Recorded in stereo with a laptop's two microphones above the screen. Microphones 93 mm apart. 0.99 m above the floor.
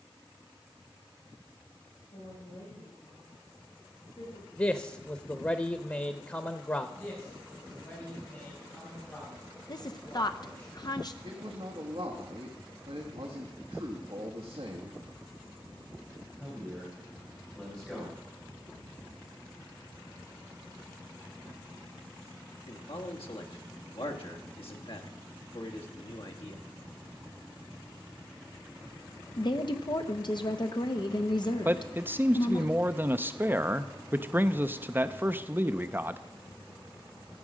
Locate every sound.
2.1 s a woman speaking: 75° left (ahead or behind), 5 m
4.6 s a man speaking: 25° left (ahead or behind), 0.8 m
7.0 s a man speaking: 25° left (ahead or behind), 6 m
9.7 s a woman speaking: 45° left (ahead or behind), 0.6 m
11.2 s a man speaking: 65° right (ahead or behind), 1.4 m
16.4 s a man speaking: 15° left (ahead or behind), 3.5 m
22.7 s a man speaking: 70° left (ahead or behind), 1.8 m
29.4 s a woman speaking: 50° left (ahead or behind), 0.8 m
31.6 s a man speaking: 20° right (ahead or behind), 0.5 m